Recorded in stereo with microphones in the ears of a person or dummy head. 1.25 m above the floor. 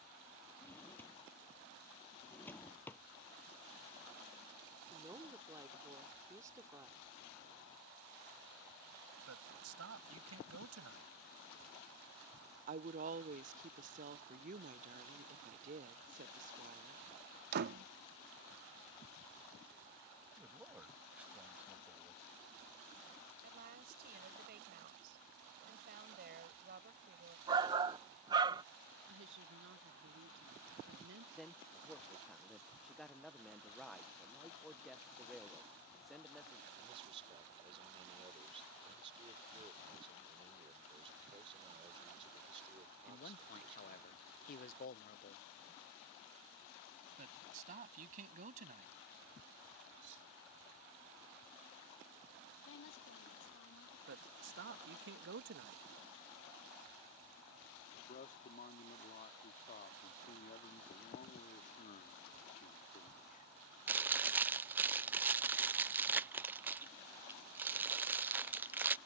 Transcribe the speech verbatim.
Новый whiteboard. Есть такое? But stop, you can't go tonight. I would always keep a cell for you, my darling, if I did, said the squire. Good Lord, exclaimed Snuffleupagus. At last he entered the bake house, and found there Robert Poodle. I should not have believed him. It meant then Worford found it. She got another man to ride from life or death to the railroad. Send a message. Mister Scott, as in many others, the history of Puritanism in England bears close analogy to the history of Protestant. In one point, however, he was vulnerable. But stop, you can't go tonight. They must be nice, Mama. But stop, you can't go tonight. Abreast the monument lock we stopped, and seeing Evans a long way astern, jumped for lunch.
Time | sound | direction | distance
0.6 | a drawer | 10° left (ahead or behind) | ?
4.9 | a woman speaking | 15° right (ahead or behind) | ?
9.3 | a man speaking | 85° right | ?
12.7 | a woman speaking | 45° right (ahead or behind) | ?
17.5 | a door slam | 45° right (ahead or behind) | ?
20.4 | a man speaking | 5° right (ahead or behind) | ?
23.4 | a woman speaking | 55° right (ahead or behind) | ?
27.5 | a shout | 25° right (ahead or behind) | ?
29.1 | a woman speaking | 70° right (ahead or behind) | ?
31.4 | a man speaking | centre (ahead or behind) | ?
36.8 | a man speaking | 30° right (ahead or behind) | ?
43.1 | a man speaking | 45° left (ahead or behind) | ?
47.2 | a man speaking | 45° right (ahead or behind) | ?
50.0 | cutlery clinking | 70° right (ahead or behind) | ?
52.6 | a woman speaking | 70° left (ahead or behind) | ?
54.1 | a man speaking | 55° right (ahead or behind) | ?
58.0 | a man speaking | 40° left (ahead or behind) | ?
63.9 | chewing | 10° right (ahead or behind) | ?